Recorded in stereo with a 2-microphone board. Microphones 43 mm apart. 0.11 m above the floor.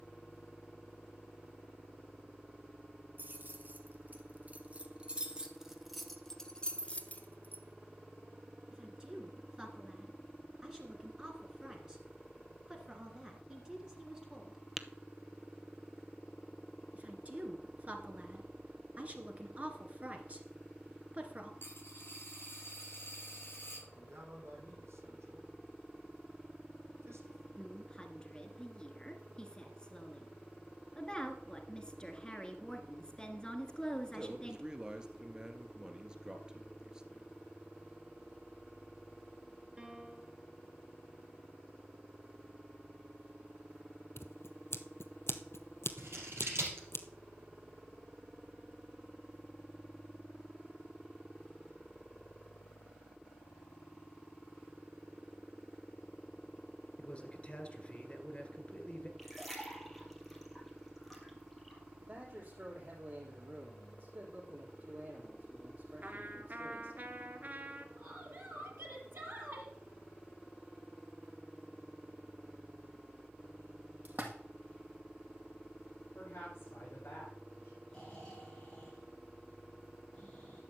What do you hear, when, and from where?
3.2 s keys jangling: 50° right (ahead or behind), 2.5 m; by 7.6 s 45° left (ahead or behind), 1.5 m
8.7 s a woman speaking: 15° right (ahead or behind), 1.7 m
14.8 s tapping: 10° right (ahead or behind), 0.6 m
16.9 s a woman speaking: 35° right (ahead or behind), 1.8 m
21.6 s a dropped coin: 55° left (ahead or behind), 6 m
23.9 s a man speaking: 75° right (ahead or behind), 5 m
27.6 s a woman speaking: 20° left (ahead or behind), 1.5 m
34.1 s a man speaking: 20° right (ahead or behind), 1.6 m
39.8 s a piano: 20° right (ahead or behind), 1.7 m
44.2 s scissors: 75° left (ahead or behind), 0.8 m
46.0 s scissors: 65° right (ahead or behind), 4 m
57.0 s a man speaking: 25° left (ahead or behind), 1.8 m
59.2 s a splash: 5° left (ahead or behind), 2.5 m
62.0 s a man speaking: 45° right (ahead or behind), 3.5 m
66.0 s a trumpet: 45° right (ahead or behind), 1.2 m
68.0 s a woman speaking: 55° right (ahead or behind), 3 m
74.0 s a splash: 45° right (ahead or behind), 2 m
76.1 s a woman speaking: 55° left (ahead or behind), 6 m
77.9 s snoring: 20° left (ahead or behind), 6.5 m